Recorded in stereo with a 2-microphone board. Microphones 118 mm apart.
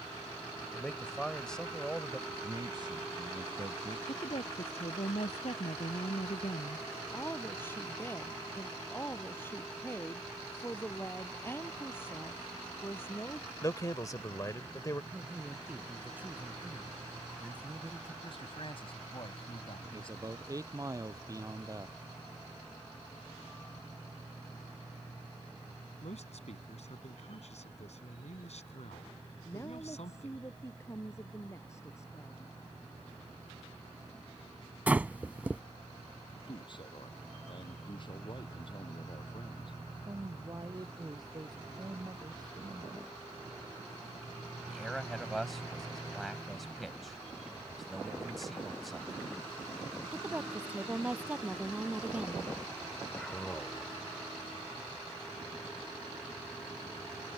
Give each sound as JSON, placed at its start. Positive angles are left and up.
{"t": 0.7, "sound": "a man speaking", "side_deg": 5}
{"t": 2.3, "sound": "a man speaking", "side_deg": -40}
{"t": 4.1, "sound": "a woman speaking", "side_deg": 60}
{"t": 7.1, "sound": "a woman speaking", "side_deg": 20}
{"t": 13.6, "sound": "a man speaking", "side_deg": 30}
{"t": 15.1, "sound": "a man speaking", "side_deg": -15}
{"t": 18.2, "sound": "a man speaking", "side_deg": 50}
{"t": 19.8, "sound": "a man speaking", "side_deg": -30}
{"t": 26.0, "sound": "a man speaking", "side_deg": 70}
{"t": 29.4, "sound": "a woman speaking", "side_deg": 25}
{"t": 34.9, "sound": "breathing", "side_deg": -15}
{"t": 36.5, "sound": "a man speaking", "side_deg": 45}
{"t": 40.0, "sound": "a woman speaking", "side_deg": -35}
{"t": 44.7, "sound": "a man speaking", "side_deg": 0}
{"t": 50.1, "sound": "a woman speaking", "side_deg": -15}
{"t": 53.2, "sound": "a man speaking", "side_deg": 5}